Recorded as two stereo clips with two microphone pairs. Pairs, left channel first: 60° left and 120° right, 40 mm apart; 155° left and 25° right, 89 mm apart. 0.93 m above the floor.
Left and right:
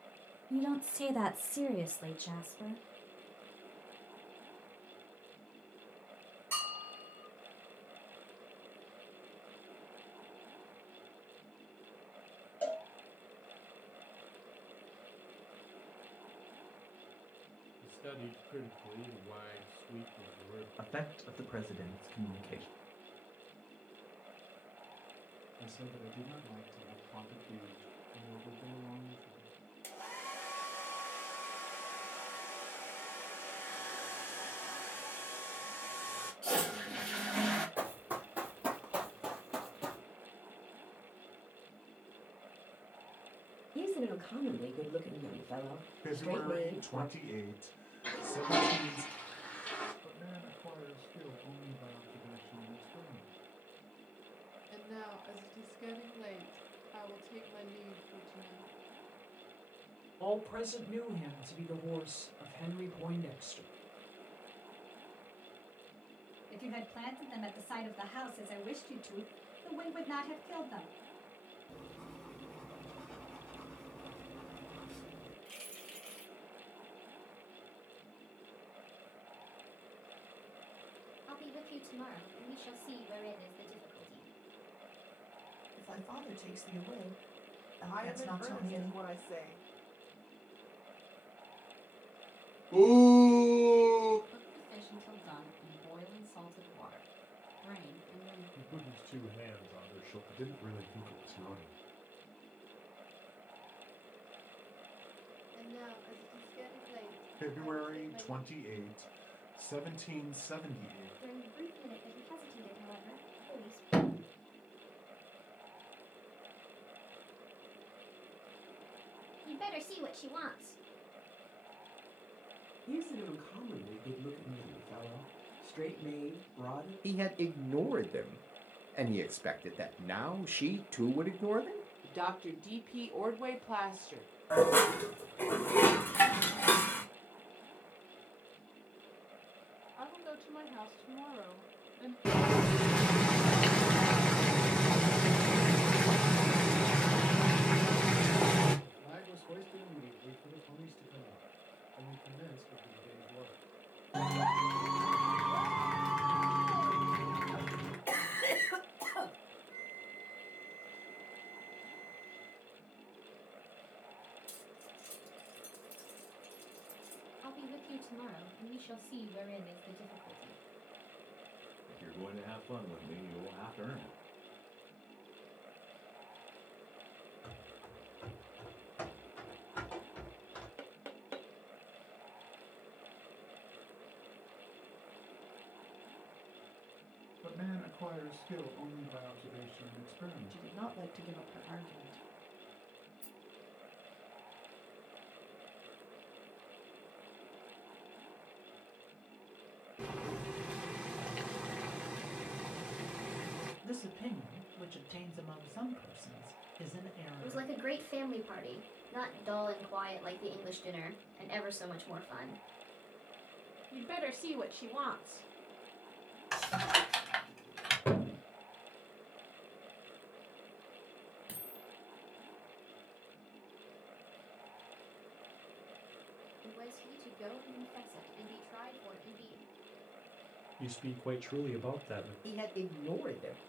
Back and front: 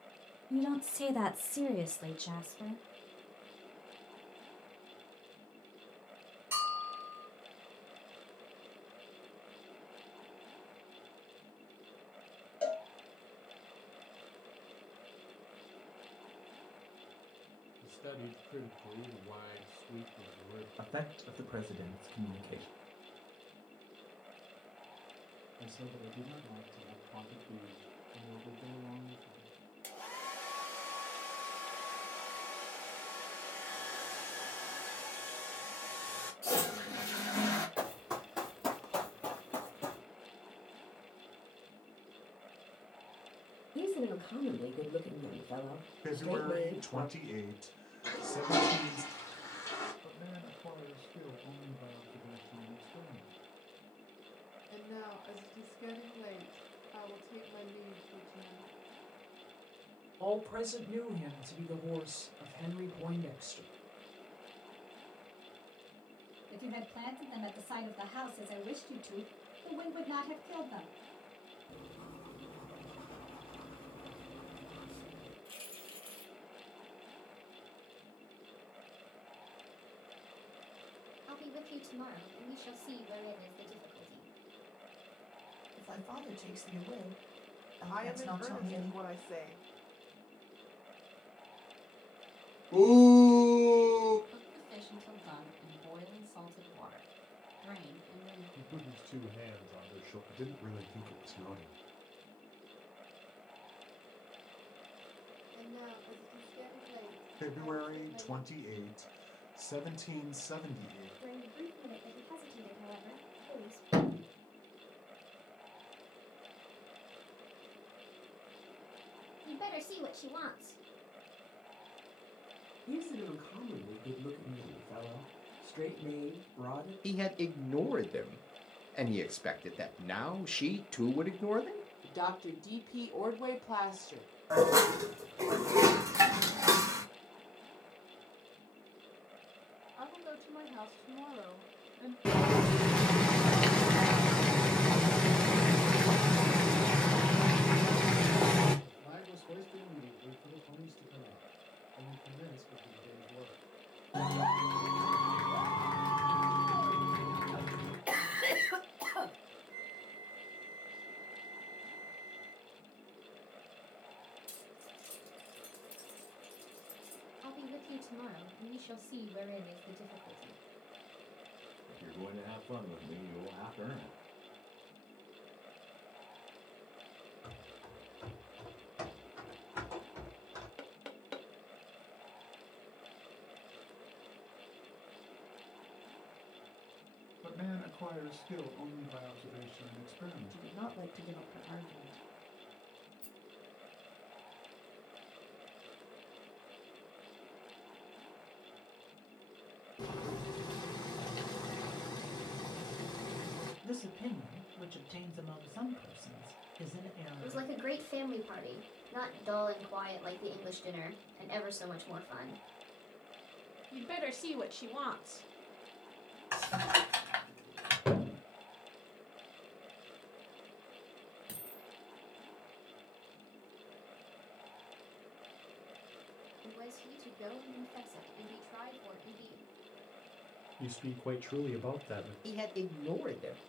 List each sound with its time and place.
0.5 s a woman speaking: 100° right, 0.6 m; by 2.8 s 85° left, 0.9 m
6.5 s a bell: 40° left, 1.5 m
12.6 s a cowbell: 85° left, 1.1 m
17.8 s a man speaking: 105° left, 0.6 m
20.8 s a man speaking: straight ahead, 0.9 m
25.6 s a man speaking: 25° right, 1.1 m
29.8 s a hair dryer: 85° left, 0.8 m
36.4 s a toilet flushing: 125° left, 1.1 m
37.8 s running footsteps: 95° right, 1.4 m; by 40.0 s 140° left, 1.0 m
43.8 s a woman speaking: 130° left, 0.7 m
46.0 s a man speaking: 70° left, 0.9 m
48.0 s a toilet flushing: 105° left, 0.7 m
50.0 s a man speaking: 120° left, 0.7 m
54.7 s a woman speaking: 155° left, 0.8 m
60.2 s a woman speaking: 40° left, 1.3 m
66.5 s a woman speaking: straight ahead, 1.6 m
71.7 s writing: 135° left, 1.7 m
75.5 s keys jangling: 10° right, 1.0 m
81.3 s a woman speaking: 25° left, 1.2 m
85.8 s a man speaking: 70° left, 1.8 m
87.9 s a woman speaking: 75° left, 0.8 m
92.7 s a shout: 110° left, 1.7 m
94.3 s a woman speaking: 65° left, 2.0 m
98.5 s a man speaking: 45° left, 0.7 m
100.3 s a man speaking: 75° left, 0.6 m
105.5 s a woman speaking: 50° right, 1.1 m
107.4 s a man speaking: 110° left, 0.7 m
111.2 s a woman speaking: 25° left, 0.9 m
113.9 s a thud: straight ahead, 1.2 m
119.5 s a woman speaking: 130° left, 0.9 m
122.9 s a woman speaking: 90° left, 1.3 m
127.0 s a man speaking: 125° right, 0.6 m
132.0 s a woman speaking: 165° right, 0.7 m
134.5 s dishes clattering: 30° left, 0.5 m
140.0 s a woman speaking: 75° right, 0.7 m
142.2 s boiling: 95° left, 0.8 m
148.8 s a man speaking: 105° left, 1.3 m
154.1 s a clap: 165° left, 1.0 m
158.1 s a cough: 50° left, 0.7 m
159.7 s a flute: 65° left, 2 m
164.5 s keys jangling: 85° left, 1.5 m
167.4 s a woman speaking: 25° left, 1.5 m
171.9 s a man speaking: 45° right, 0.8 m
177.4 s running footsteps: 80° left, 1.8 m; by 180.7 s 10° left, 1.5 m
180.8 s knocking: 110° right, 0.7 m
187.4 s a man speaking: 110° right, 1.5 m
190.5 s a woman speaking: 175° left, 0.6 m
193.2 s a rattle: 80° left, 1.7 m
200.0 s boiling: 175° right, 0.8 m
203.8 s a woman speaking: 85° left, 1.7 m
207.4 s a woman speaking: 85° right, 1.3 m
213.9 s a woman speaking: 125° right, 0.8 m
216.5 s typing on a keyboard: 45° right, 0.8 m
218.1 s a thud: 55° left, 0.9 m
221.5 s a dropped coin: 90° right, 1.0 m
226.6 s a woman speaking: 65° right, 1.3 m
230.8 s a man speaking: 120° left, 0.8 m
232.4 s a man speaking: 70° left, 0.8 m